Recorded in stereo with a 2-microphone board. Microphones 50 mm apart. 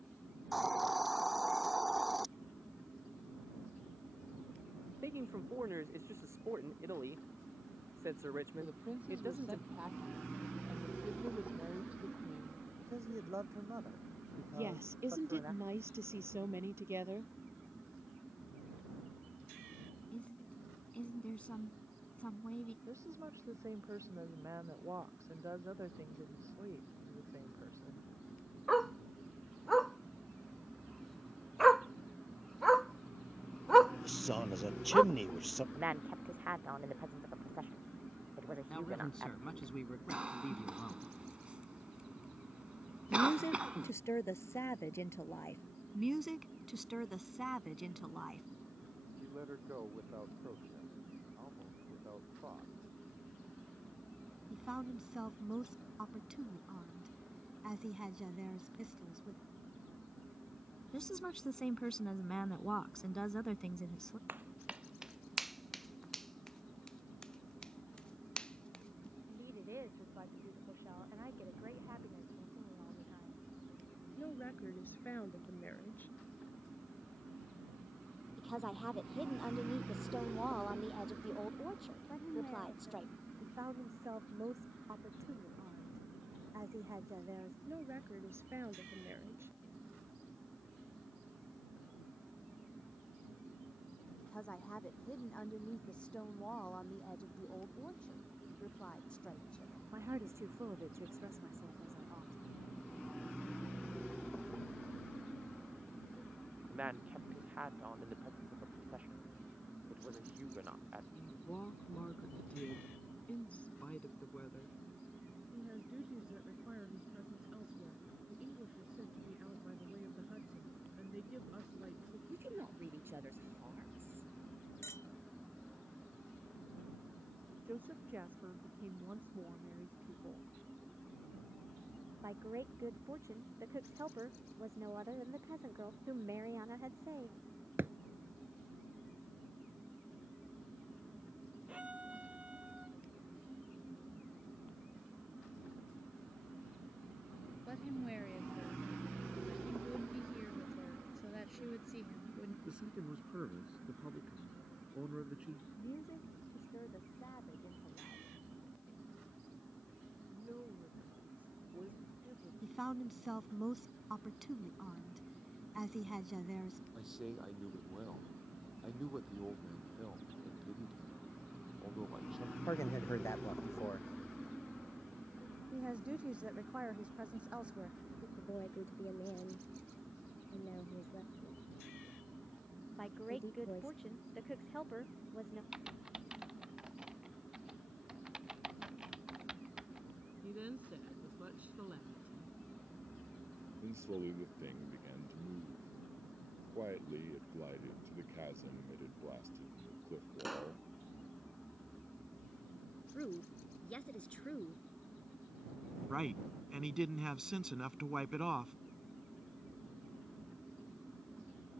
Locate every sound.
0.5 s a hiss: 5° right (ahead or behind)
5.0 s a man speaking: 70° right (ahead or behind)
8.6 s a woman speaking: 30° right (ahead or behind)
12.8 s a man speaking: 70° right (ahead or behind)
14.5 s a woman speaking: 60° right (ahead or behind)
20.1 s a woman speaking: 25° left (ahead or behind)
22.9 s a woman speaking: 80° right
28.7 s a dog barking: 5° left (ahead or behind)
34.0 s a man speaking: centre (ahead or behind)
35.8 s a woman speaking: 35° right (ahead or behind)
38.7 s a man speaking: 15° left (ahead or behind)
40.1 s a cough: 25° right (ahead or behind)
43.1 s a woman speaking: 65° left (ahead or behind)
45.9 s a woman speaking: 5° right (ahead or behind)
49.2 s a man speaking: 45° right (ahead or behind)
54.5 s a woman speaking: 15° right (ahead or behind)
60.9 s a woman speaking: 10° left (ahead or behind)
64.3 s footsteps: 40° right (ahead or behind); by 69.2 s 20° left (ahead or behind)
69.3 s a woman speaking: 70° right (ahead or behind)
74.2 s a woman speaking: 40° left (ahead or behind)
78.4 s a woman speaking: centre (ahead or behind)
82.1 s a woman speaking: 25° left (ahead or behind)
83.4 s a woman speaking: 85° right
87.7 s a woman speaking: 60° right (ahead or behind)
94.2 s a woman speaking: 20° left (ahead or behind)
99.9 s a woman speaking: 65° right (ahead or behind)
106.7 s a woman speaking: 30° right (ahead or behind)
111.2 s a woman speaking: 30° left (ahead or behind)
115.5 s a woman speaking: 20° right (ahead or behind)
122.3 s a woman speaking: 50° right (ahead or behind)
124.8 s a clink: 65° left (ahead or behind)
127.7 s a woman speaking: 40° right (ahead or behind)
132.2 s a woman speaking: 85° right
137.8 s a thud: 50° right (ahead or behind)
141.7 s a violin: 25° right (ahead or behind)
147.7 s a woman speaking: 5° right (ahead or behind)
152.7 s a man speaking: 20° right (ahead or behind)
155.8 s a woman speaking: 85° left
160.3 s a woman speaking: 30° right (ahead or behind)
162.6 s a woman speaking: 5° right (ahead or behind)
166.9 s a man speaking: 10° right (ahead or behind)
172.7 s a man speaking: 70° left (ahead or behind)
175.7 s a woman speaking: 25° right (ahead or behind)
178.4 s a woman speaking: 65° left (ahead or behind)
183.0 s a woman speaking: 5° left (ahead or behind)
185.7 s typing on a keyboard: 15° right (ahead or behind)
190.4 s a woman speaking: 35° right (ahead or behind)
193.8 s a man speaking: 65° right (ahead or behind)
200.4 s a pop: centre (ahead or behind)
203.2 s a woman speaking: 25° left (ahead or behind)
206.1 s a man speaking: 15° right (ahead or behind)